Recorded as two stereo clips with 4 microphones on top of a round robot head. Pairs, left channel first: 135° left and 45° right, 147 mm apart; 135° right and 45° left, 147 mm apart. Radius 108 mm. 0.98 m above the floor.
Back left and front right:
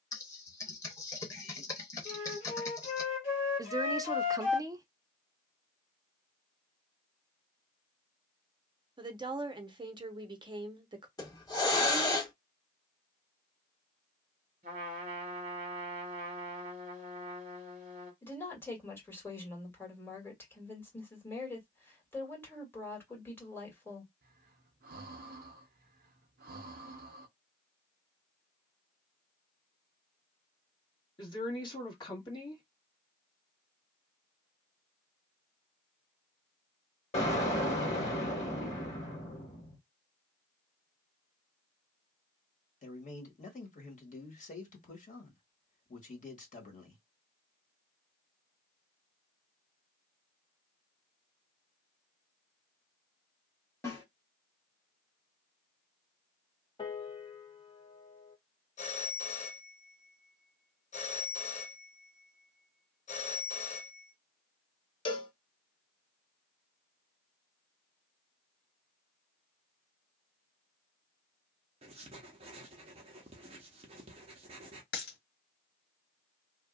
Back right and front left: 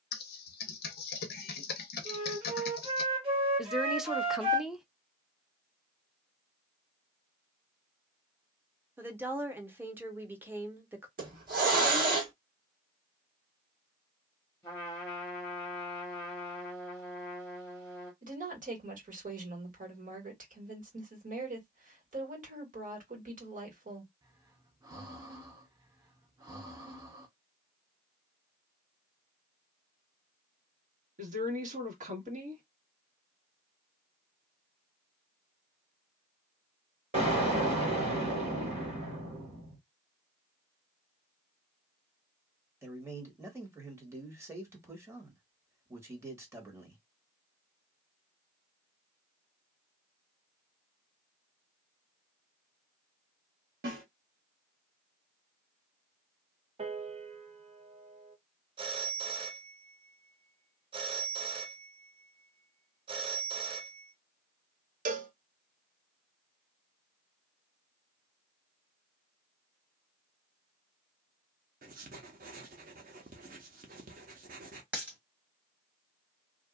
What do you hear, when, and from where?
0.1 s typing on a keyboard: 155° right, 0.6 m
2.0 s a flute: 95° left, 1.8 m
3.6 s a woman speaking: 40° right, 0.6 m
9.0 s a woman speaking: 20° right, 0.8 m
11.2 s a hiss: 70° left, 1.5 m
14.6 s a trumpet: 65° right, 0.9 m
18.2 s a woman speaking: 65° left, 1.8 m
24.2 s breathing: 25° right, 0.6 m
31.2 s a woman speaking: 80° left, 1.5 m
37.1 s an explosion: 85° left, 1.7 m
42.8 s a man speaking: 115° left, 1.5 m
53.8 s a snare drum: 60° left, 1.5 m
56.8 s a piano: 80° left, 0.7 m
58.8 s a phone ringing: 100° left, 0.7 m
65.0 s a cowbell: 80° left, 0.6 m
71.8 s writing: 10° left, 0.6 m
74.9 s a dropped coin: 125° left, 1.3 m